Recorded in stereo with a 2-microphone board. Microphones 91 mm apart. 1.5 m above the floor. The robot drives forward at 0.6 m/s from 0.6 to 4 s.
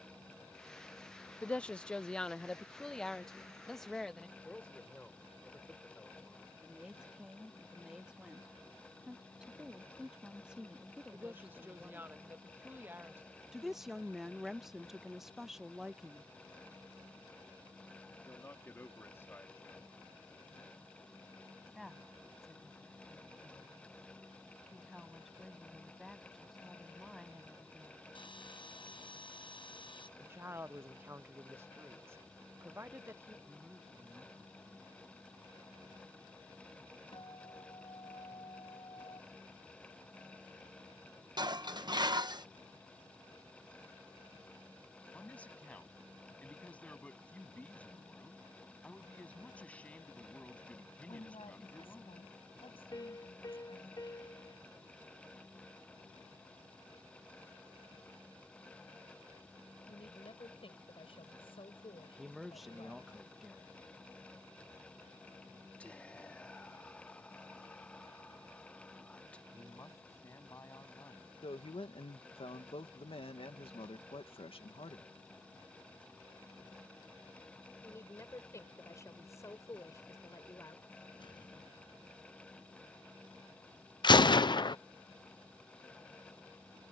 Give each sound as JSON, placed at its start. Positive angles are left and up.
{"t": 1.4, "sound": "a woman speaking", "side_deg": 15}
{"t": 4.4, "sound": "a man speaking", "side_deg": 10}
{"t": 6.6, "sound": "a woman speaking", "side_deg": -10}
{"t": 11.1, "sound": "a woman speaking", "side_deg": -20}
{"t": 13.5, "sound": "a woman speaking", "side_deg": -5}
{"t": 18.2, "sound": "a man speaking", "side_deg": 25}
{"t": 21.7, "sound": "a woman speaking", "side_deg": 0}
{"t": 28.1, "sound": "a bell", "side_deg": 65}
{"t": 30.2, "sound": "a woman speaking", "side_deg": -25}
{"t": 33.5, "sound": "a man speaking", "side_deg": 0}
{"t": 37.1, "sound": "a guitar", "side_deg": 65}
{"t": 41.4, "sound": "dishes clattering", "side_deg": -50}
{"t": 45.1, "sound": "a man speaking", "side_deg": 15}
{"t": 51.1, "sound": "a woman speaking", "side_deg": 75}
{"t": 52.9, "sound": "a piano", "side_deg": 50}
{"t": 59.9, "sound": "a woman speaking", "side_deg": 80}
{"t": 62.2, "sound": "a man speaking", "side_deg": 0}
{"t": 65.8, "sound": "whispering", "side_deg": 15}
{"t": 69.5, "sound": "a man speaking", "side_deg": 35}
{"t": 71.4, "sound": "a man speaking", "side_deg": 85}
{"t": 77.8, "sound": "a woman speaking", "side_deg": 35}
{"t": 81.2, "sound": "an explosion", "side_deg": 60}
{"t": 84.0, "sound": "a gunshot", "side_deg": 55}